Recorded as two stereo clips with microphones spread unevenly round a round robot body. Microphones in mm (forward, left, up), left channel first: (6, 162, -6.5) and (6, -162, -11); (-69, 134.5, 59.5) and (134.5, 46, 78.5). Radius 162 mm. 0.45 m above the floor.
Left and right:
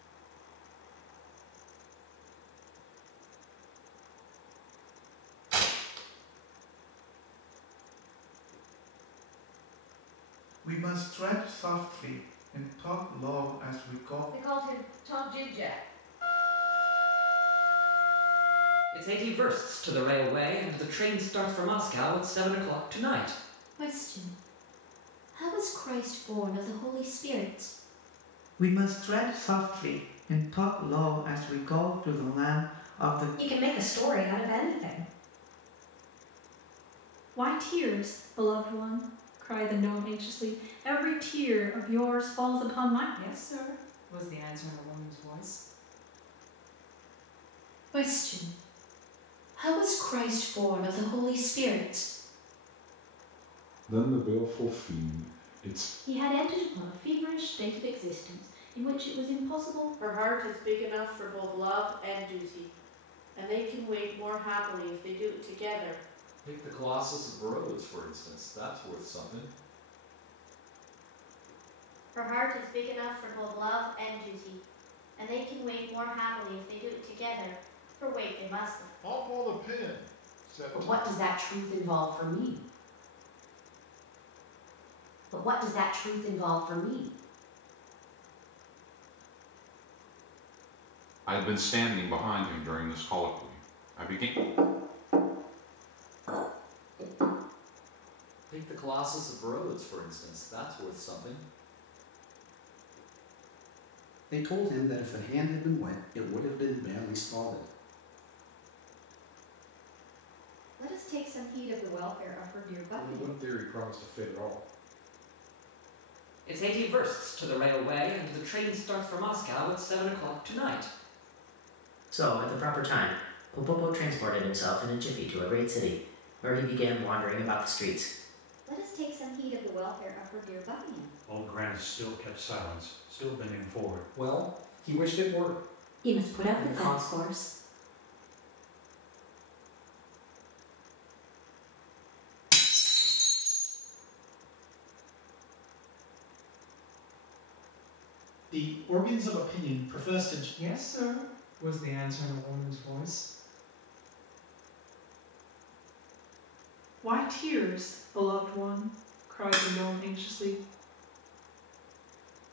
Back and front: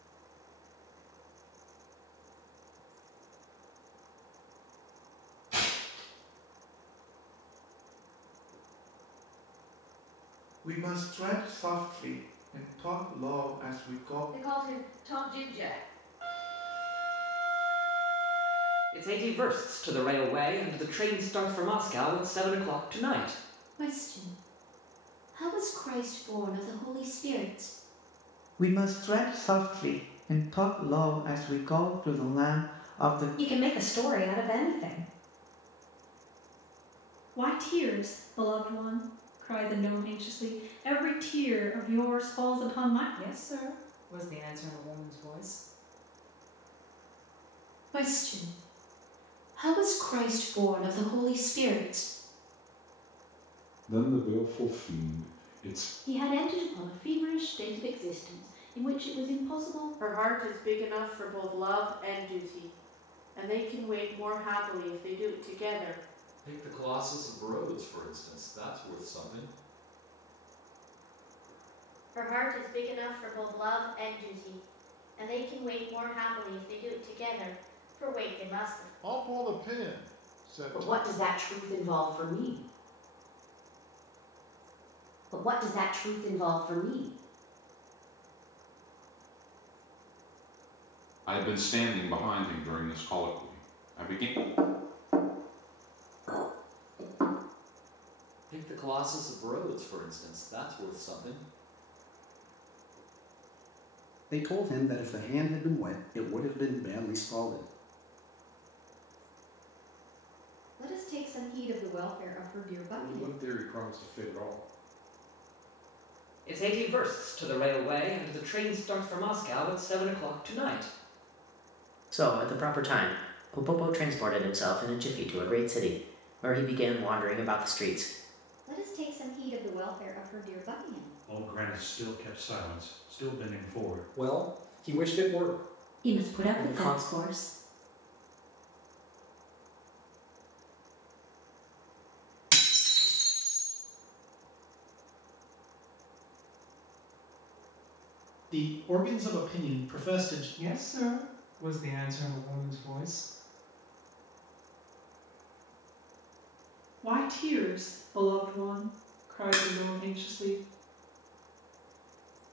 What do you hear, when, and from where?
5.5 s tearing paper: 90° right, 0.7 m
10.6 s a man speaking: 40° left, 1.8 m
14.3 s a woman speaking: 155° left, 2 m
16.2 s a flute: 30° left, 1.4 m
18.9 s a man speaking: 110° right, 0.8 m
23.8 s a woman speaking: 30° right, 1.4 m
28.6 s a man speaking: 100° left, 1.0 m
33.4 s a woman speaking: 130° left, 1.3 m
37.4 s a woman speaking: straight behind, 1.1 m
43.2 s a woman speaking: 55° left, 1.7 m
47.9 s a woman speaking: 5° right, 2 m
53.9 s a man speaking: 170° right, 0.7 m
56.1 s a woman speaking: 130° right, 0.9 m
60.0 s a woman speaking: 95° right, 0.9 m
66.5 s a man speaking: 20° right, 1.7 m
72.2 s a woman speaking: 145° left, 1.8 m
79.0 s a man speaking: 40° left, 0.8 m
80.7 s a woman speaking: 105° left, 1.5 m
85.3 s a woman speaking: 90° left, 1.1 m
91.3 s a man speaking: 160° right, 1.0 m
94.4 s knocking: 85° right, 0.7 m
96.3 s a clink: 165° right, 1.6 m
98.5 s a man speaking: 15° left, 1.0 m
104.3 s a man speaking: 100° left, 0.8 m
110.8 s a woman speaking: 50° right, 0.9 m
113.0 s a man speaking: 150° right, 0.8 m
116.5 s a man speaking: 110° left, 1.6 m
122.1 s a man speaking: 70° left, 1.1 m
128.7 s a woman speaking: 45° right, 0.9 m
131.3 s a man speaking: 165° left, 1.6 m
134.2 s a man speaking: 70° left, 1.5 m
136.0 s a woman speaking: 30° right, 0.8 m
142.5 s dishes clattering: 10° left, 1.6 m
148.5 s a man speaking: 70° left, 1.5 m
150.6 s a woman speaking: 20° left, 1.6 m
157.0 s a woman speaking: 5° left, 1.3 m
159.5 s a crack: 35° right, 1.1 m